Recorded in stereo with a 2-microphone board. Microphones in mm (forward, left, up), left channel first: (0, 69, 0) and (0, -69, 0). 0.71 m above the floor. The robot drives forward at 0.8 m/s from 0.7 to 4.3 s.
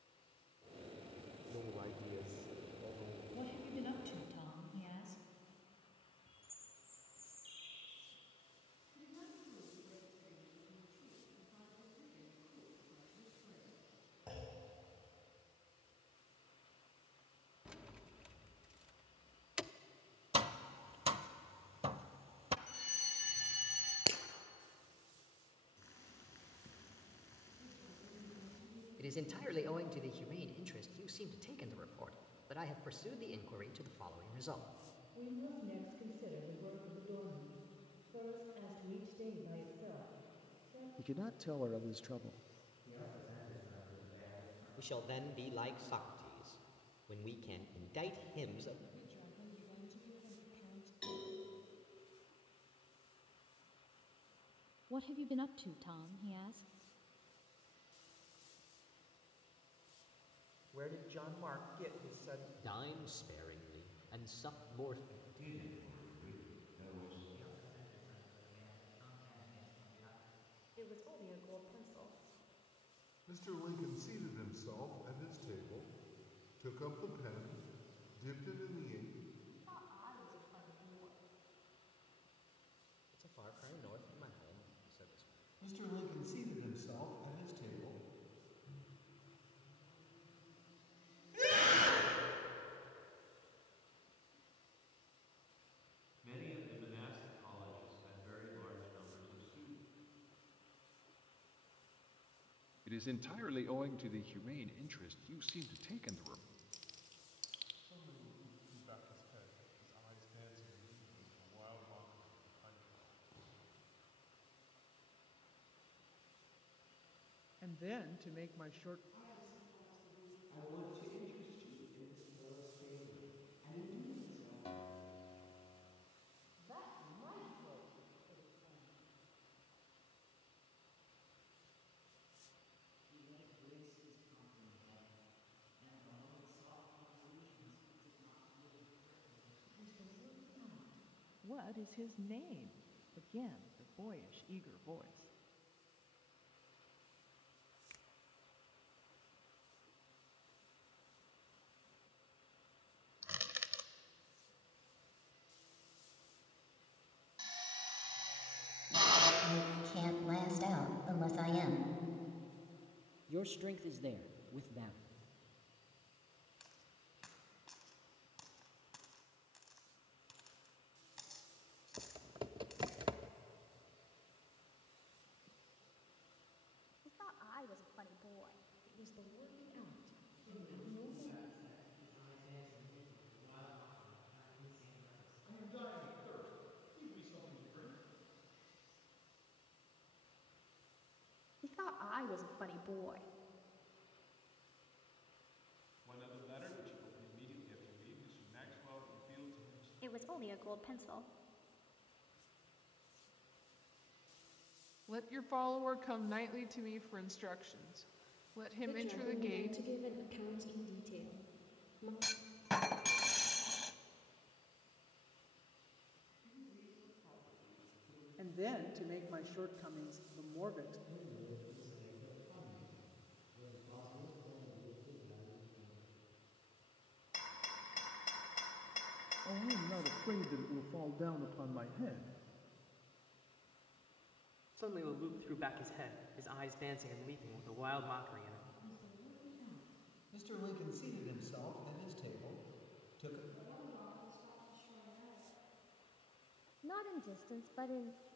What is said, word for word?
No ideas. Oh no. What have you been up to, Tom? He asked. We have to go to Lake Station with new troops and find a frigate equipped like this frame. It is entirely owing to the humane interest you seem to take in the report that I have pursued the inquiry to the following result. We must next consider the work of the Dornies. First, as to each day by itself. He could not tell our other's trouble. We shall then be like Socrates, when we can indite hymns of... What have you been up to, Tom? He asked. Where did John Mark get his sudden... Dine sparingly, and sup more... It was only a gold pencil. Mister Lincoln seated himself at his table, took up the pen, dipped it in the ink. He thought I was a clever boy. It's a far cry north from my home, said this man. Mister Lincoln seated himself at his table. Many of the monastic colleges had very large numbers of students. It is entirely owing to the humane interest you seem to take in the room. Suddenly Lafitte threw back his head, his eyes dancing and winking in a wild mockery of the honeycomb. And then, to make my short... I want to interest you in this fellow's favor, and in doing so... That's mighty good, it exclaimed. He let grace his conquering head, and all its soft convolutions did not yield heartily. And so it did not. What is his name? Again, the boyish, eager voice. I can't last out unless I am. Your strength is there, with them. He thought I was a funny boy. It was the working out. His eyes dancing and winking in a wild mockery of my insane purpose. I am dying of thirst. Give me something to drink. He thought I was a funny boy. One of the letter which he opened immediately after leaving Mister Maxwell revealed to him... It was only a gold pencil. Let your follower come nightly to me for instructions. Let him the enter the gate... to give an account in detail. And then, to make my shortcomings the more vexed... Oh, I am not afraid that it will fall down upon my head. Suddenly Leloup threw back his head, his eyes dancing and leaping with a wild mockery in it. Mister Lincoln seated himself at his table, took a... Not in distance, but in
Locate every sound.
1.5 s a man speaking: 45° right (ahead or behind), 1.8 m; by 3.2 s 30° right (ahead or behind), 3 m
3.3 s a woman speaking: 75° left (ahead or behind), 3.5 m; by 5.2 s 65° left (ahead or behind), 3.5 m
6.3 s a bird: 45° right (ahead or behind), 7 m
8.9 s a woman speaking: centre (ahead or behind), 5.5 m
14.3 s a clunk: 10° right (ahead or behind), 10 m
17.6 s keys jangling: 5° right (ahead or behind), 0.7 m
20.3 s tapping: 45° right (ahead or behind), 0.7 m
22.7 s a fire alarm: 70° right (ahead or behind), 5.5 m
24.1 s breaking glass: 45° right (ahead or behind), 0.9 m
25.8 s boiling: 20° left (ahead or behind), 4.5 m
27.6 s a woman speaking: 30° right (ahead or behind), 7 m
29.0 s a man speaking: 5° right (ahead or behind), 1.7 m
35.1 s a woman speaking: 75° right (ahead or behind), 3 m
41.0 s a man speaking: 5° right (ahead or behind), 0.6 m
42.9 s a man speaking: 45° left (ahead or behind), 9.5 m
44.8 s a man speaking: 60° left (ahead or behind), 1.8 m
48.9 s a woman speaking: 50° left (ahead or behind), 3.5 m
51.0 s a cowbell: 5° left (ahead or behind), 3.5 m
54.9 s a woman speaking: 35° right (ahead or behind), 0.6 m
60.7 s a man speaking: 15° right (ahead or behind), 2.5 m
62.6 s a man speaking: 30° left (ahead or behind), 1.7 m
65.1 s a man speaking: 80° right, 4.5 m
67.3 s a man speaking: centre (ahead or behind), 9.5 m
70.8 s a woman speaking: 20° left (ahead or behind), 2 m
73.3 s a man speaking: 25° left (ahead or behind), 3 m
79.5 s a woman speaking: 25° right (ahead or behind), 5 m
83.1 s a man speaking: 40° left (ahead or behind), 2 m
85.6 s a man speaking: 55° left (ahead or behind), 4.5 m
88.7 s a microwave: 25° left (ahead or behind), 9.5 m
91.3 s a scream: 75° right (ahead or behind), 5 m
96.2 s a man speaking: 10° right (ahead or behind), 8 m
102.9 s a man speaking: 10° right (ahead or behind), 1.0 m
105.5 s a clink: 70° right (ahead or behind), 1.2 m
107.8 s a man speaking: 40° right (ahead or behind), 3.5 m
112.9 s writing: 20° left (ahead or behind), 8.5 m
117.6 s a woman speaking: 5° right (ahead or behind), 0.7 m
119.1 s a woman speaking: 75° left (ahead or behind), 7 m
120.5 s a woman speaking: 50° left (ahead or behind), 9 m
124.7 s a guitar: 45° left (ahead or behind), 0.9 m
126.6 s a woman speaking: 30° right (ahead or behind), 3.5 m
133.1 s a man speaking: 55° right (ahead or behind), 9 m
139.7 s a woman speaking: 35° right (ahead or behind), 3.5 m
141.4 s a woman speaking: 10° right (ahead or behind), 0.9 m
147.9 s a finger snap: 25° left (ahead or behind), 0.6 m
153.2 s crushing: 15° right (ahead or behind), 0.8 m
157.4 s a drill: 35° right (ahead or behind), 2.5 m
159.4 s a woman speaking: 5° left (ahead or behind), 4 m
163.3 s a man speaking: 50° right (ahead or behind), 1.1 m
166.6 s a dropped coin: centre (ahead or behind), 2.5 m
172.0 s typing on a keyboard: 35° right (ahead or behind), 0.6 m
177.1 s a woman speaking: 25° left (ahead or behind), 1.2 m
178.9 s a woman speaking: 70° left (ahead or behind), 3 m
180.4 s a man speaking: 70° right (ahead or behind), 6 m
185.4 s a man speaking: 40° left (ahead or behind), 9 m
191.6 s a woman speaking: centre (ahead or behind), 1.3 m
196.1 s a man speaking: centre (ahead or behind), 5.5 m
200.0 s a woman speaking: 15° left (ahead or behind), 1.2 m
205.1 s a woman speaking: centre (ahead or behind), 0.8 m
208.9 s a woman speaking: 65° left (ahead or behind), 2 m
212.2 s a clunk: centre (ahead or behind), 0.9 m
216.4 s a woman speaking: 20° left (ahead or behind), 7 m
218.4 s a woman speaking: 25° right (ahead or behind), 1.6 m
221.1 s a man speaking: 70° right (ahead or behind), 8 m
227.3 s a rattle: 70° left (ahead or behind), 3 m
229.4 s a man speaking: 15° right (ahead or behind), 1.1 m
234.8 s a man speaking: 15° right (ahead or behind), 2 m
238.7 s a woman speaking: 75° left (ahead or behind), 4 m
240.3 s a man speaking: 45° left (ahead or behind), 4 m
243.5 s a woman speaking: 65° right (ahead or behind), 6.5 m
246.8 s a woman speaking: 30° left (ahead or behind), 0.7 m